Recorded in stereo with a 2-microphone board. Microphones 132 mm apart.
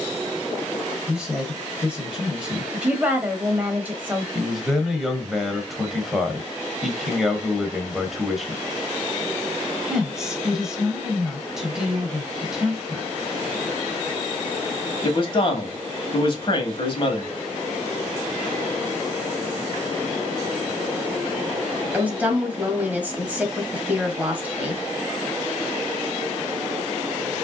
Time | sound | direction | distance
1.1 | a man speaking | 10° right (ahead or behind) | 1.1 m
2.7 | a woman speaking | 15° right (ahead or behind) | 1.0 m
4.3 | a man speaking | centre (ahead or behind) | 0.9 m
9.8 | a woman speaking | 5° right (ahead or behind) | 1.0 m
15.0 | a man speaking | 40° left (ahead or behind) | 1.3 m
21.9 | a woman speaking | 10° right (ahead or behind) | 1.4 m